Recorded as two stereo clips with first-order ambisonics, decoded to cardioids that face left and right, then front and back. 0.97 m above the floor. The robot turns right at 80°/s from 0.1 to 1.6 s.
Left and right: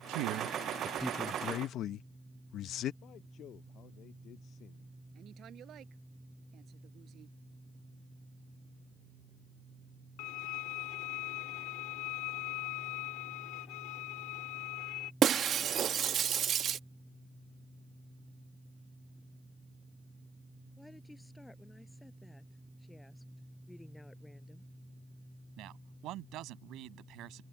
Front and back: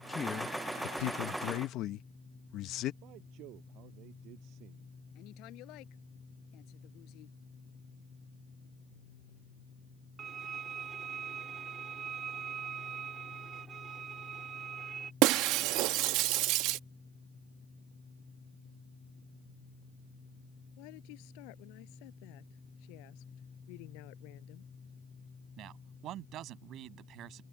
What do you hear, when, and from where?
0.1 s a man speaking: 80° right; by 2.9 s 40° left
3.0 s a man speaking: 145° left
5.2 s a woman speaking: 35° right
10.2 s a violin: 115° left
15.2 s breaking glass: 150° right
20.8 s a woman speaking: 5° left
25.6 s a man speaking: 130° right